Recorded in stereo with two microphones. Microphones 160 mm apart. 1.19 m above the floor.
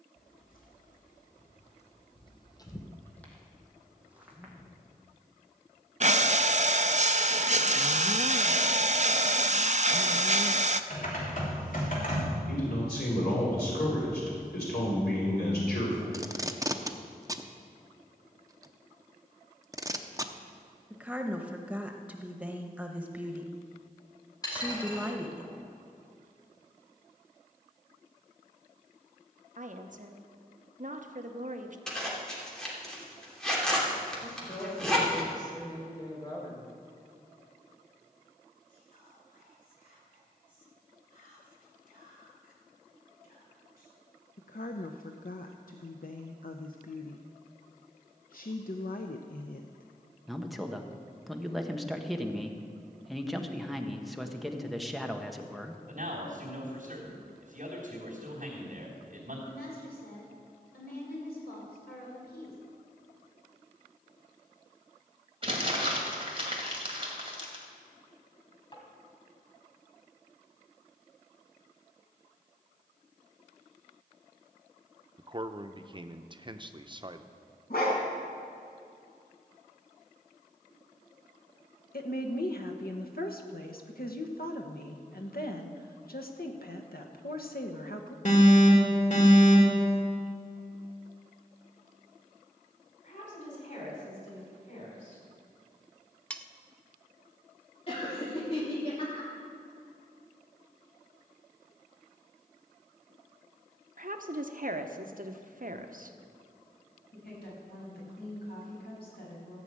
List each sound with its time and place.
0.2 s footsteps: 65° left (ahead or behind), 3 m; by 5.0 s 20° right (ahead or behind), 3 m
6.0 s breathing: 50° right (ahead or behind), 0.5 m
10.9 s typing on a keyboard: 55° left (ahead or behind), 3 m
12.5 s a man speaking: 85° left, 4 m
16.1 s tape being pulled: 20° right (ahead or behind), 0.7 m
20.9 s a woman speaking: 10° right (ahead or behind), 0.9 m
24.4 s dishes clattering: 25° left (ahead or behind), 4.5 m
29.6 s a woman speaking: 55° right (ahead or behind), 1.1 m
31.9 s a zipper: 5° left (ahead or behind), 3 m
34.2 s a woman speaking: 25° left (ahead or behind), 4.5 m
38.7 s whispering: 60° left (ahead or behind), 3.5 m
44.4 s a woman speaking: 65° left (ahead or behind), 0.7 m
50.3 s a man speaking: centre (ahead or behind), 1.0 m
55.9 s a man speaking: 55° right (ahead or behind), 3.5 m
59.5 s a woman speaking: 85° left, 5 m
65.4 s crumpling: 35° right (ahead or behind), 2.5 m
68.7 s tapping: 30° left (ahead or behind), 3 m
75.2 s a man speaking: 30° right (ahead or behind), 0.7 m
77.7 s a dog barking: 80° left, 4 m
81.9 s a woman speaking: 70° left (ahead or behind), 1.3 m
88.2 s an alarm: 50° left (ahead or behind), 3 m
93.0 s a woman speaking: 55° left (ahead or behind), 4.5 m
96.3 s cutlery clinking: 5° left (ahead or behind), 0.6 m
97.9 s laughter: 40° left (ahead or behind), 2.5 m
104.0 s a woman speaking: 60° right (ahead or behind), 0.9 m
107.1 s a woman speaking: 80° left, 5.5 m